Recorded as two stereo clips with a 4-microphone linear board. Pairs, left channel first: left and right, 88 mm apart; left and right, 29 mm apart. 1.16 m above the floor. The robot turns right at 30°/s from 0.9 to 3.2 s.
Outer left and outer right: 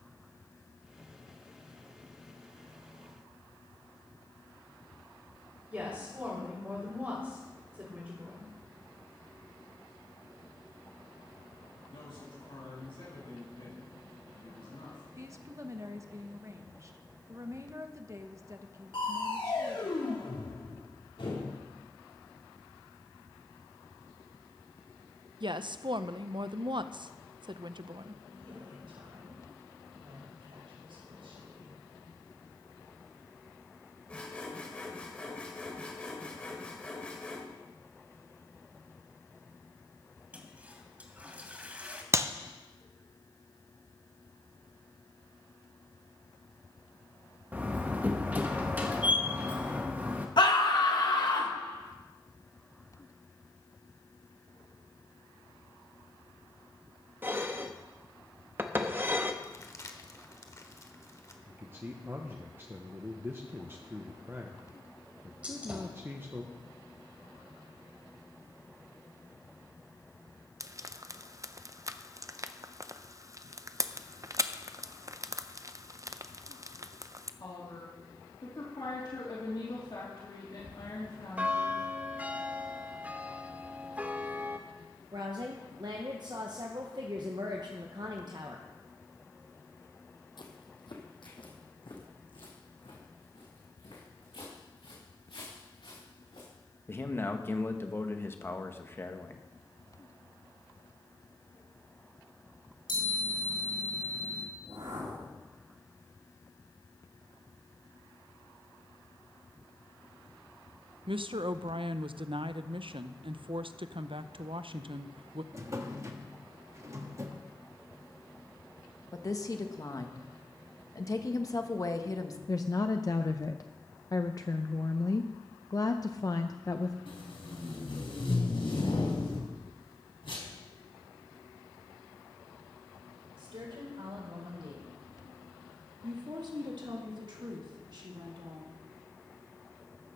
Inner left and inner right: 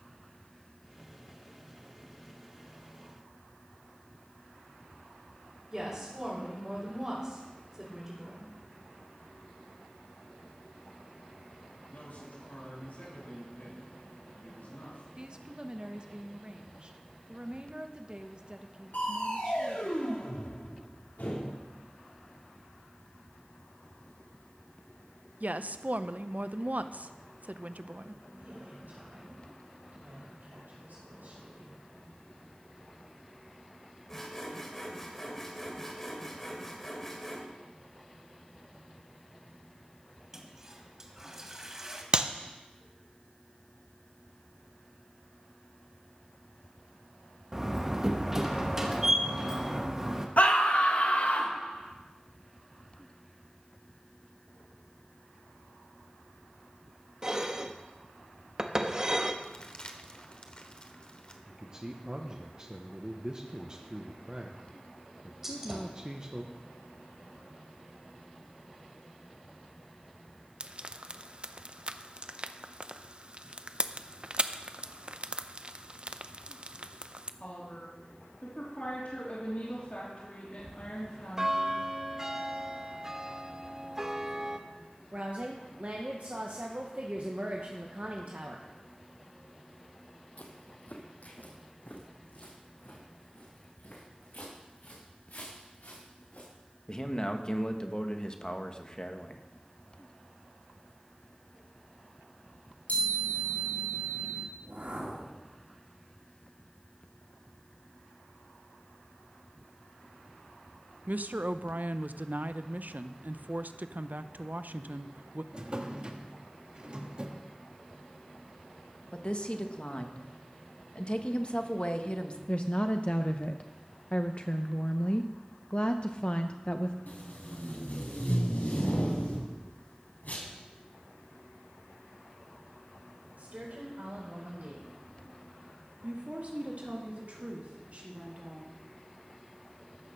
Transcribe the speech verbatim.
Yes, formerly, more than once, said Winterbourne. No, so far as ever being paid, it was not. These preliminaries being arranged, the remainder of the day was dedicated to more mature. Yes, formerly, more than once, said Winterbourne. See objects at a little distance through the crack. I could not see so. Oliver, the proprietor of a needle factory in Iron County. Browsing, Lanyard saw several figures emerge from the conning tower. To him now, Gimlet devoted his powers of shadowing. Mister O'Brien was denied admission and forced to come back to Washington. But this he declined, and taking himself away, hid himself. There's not a doubt of it. I returned warmly, glad to find that with Sturgeon a la Normandy. You forced me to tell you the truth, she went on.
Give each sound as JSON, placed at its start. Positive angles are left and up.
{"t": 5.7, "sound": "a woman speaking", "side_deg": -25, "distance_m": 4.0}
{"t": 11.9, "sound": "a man speaking", "side_deg": 85, "distance_m": 6.0}
{"t": 15.2, "sound": "a woman speaking", "side_deg": -35, "distance_m": 1.1}
{"t": 18.9, "sound": "crushing", "side_deg": 80, "distance_m": 3.0}
{"t": 25.4, "sound": "a woman speaking", "side_deg": -65, "distance_m": 0.6}
{"t": 28.3, "sound": "a woman speaking", "side_deg": -85, "distance_m": 5.0}
{"t": 34.1, "sound": "sawing", "side_deg": 15, "distance_m": 2.5}
{"t": 40.3, "sound": "a toilet flushing", "side_deg": -20, "distance_m": 1.7}
{"t": 42.1, "sound": "a clap", "side_deg": -30, "distance_m": 0.6}
{"t": 47.5, "sound": "a door slam", "side_deg": -20, "distance_m": 1.1}
{"t": 50.4, "sound": "a scream", "side_deg": 60, "distance_m": 1.9}
{"t": 57.2, "sound": "dishes clattering", "side_deg": -25, "distance_m": 0.9}
{"t": 59.4, "sound": "crumpling", "side_deg": 35, "distance_m": 1.2}
{"t": 61.5, "sound": "a man speaking", "side_deg": -25, "distance_m": 1.0}
{"t": 65.4, "sound": "a gunshot", "side_deg": -15, "distance_m": 2.5}
{"t": 70.6, "sound": "frying", "side_deg": -40, "distance_m": 0.5}
{"t": 77.4, "sound": "a woman speaking", "side_deg": 55, "distance_m": 3.0}
{"t": 80.6, "sound": "a bell", "side_deg": -20, "distance_m": 0.8}
{"t": 85.1, "sound": "a woman speaking", "side_deg": -50, "distance_m": 1.2}
{"t": 90.4, "sound": "footsteps", "side_deg": 55, "distance_m": 2.0}
{"t": 96.9, "sound": "a man speaking", "side_deg": 30, "distance_m": 1.2}
{"t": 102.9, "sound": "a chime", "side_deg": 65, "distance_m": 4.5}
{"t": 104.5, "sound": "a whoosh", "side_deg": -65, "distance_m": 2.5}
{"t": 111.1, "sound": "a woman speaking", "side_deg": -80, "distance_m": 0.5}
{"t": 115.5, "sound": "a drawer", "side_deg": -35, "distance_m": 1.1}
{"t": 119.1, "sound": "a woman speaking", "side_deg": 40, "distance_m": 1.0}
{"t": 122.5, "sound": "a woman speaking", "side_deg": 45, "distance_m": 0.5}
{"t": 127.1, "sound": "tape being pulled", "side_deg": 75, "distance_m": 3.0}
{"t": 133.4, "sound": "a woman speaking", "side_deg": -75, "distance_m": 4.5}
{"t": 136.0, "sound": "a woman speaking", "side_deg": -55, "distance_m": 2.0}